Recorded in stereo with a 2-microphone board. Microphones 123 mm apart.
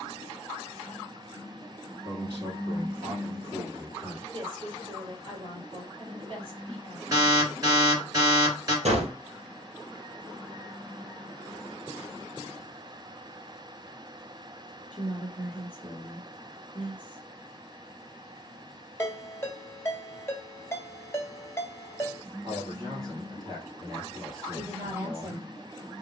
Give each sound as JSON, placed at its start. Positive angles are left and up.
{"t": 2.0, "sound": "a man speaking", "side_deg": -20, "distance_m": 1.8}
{"t": 4.3, "sound": "a woman speaking", "side_deg": -35, "distance_m": 2.5}
{"t": 7.1, "sound": "an alarm", "side_deg": -30, "distance_m": 2.5}
{"t": 8.8, "sound": "a gunshot", "side_deg": -60, "distance_m": 2.0}
{"t": 14.9, "sound": "a woman speaking", "side_deg": -10, "distance_m": 2.5}
{"t": 19.0, "sound": "a ringtone", "side_deg": 20, "distance_m": 1.6}
{"t": 22.4, "sound": "a man speaking", "side_deg": -30, "distance_m": 2.0}
{"t": 24.5, "sound": "a woman speaking", "side_deg": -20, "distance_m": 2.5}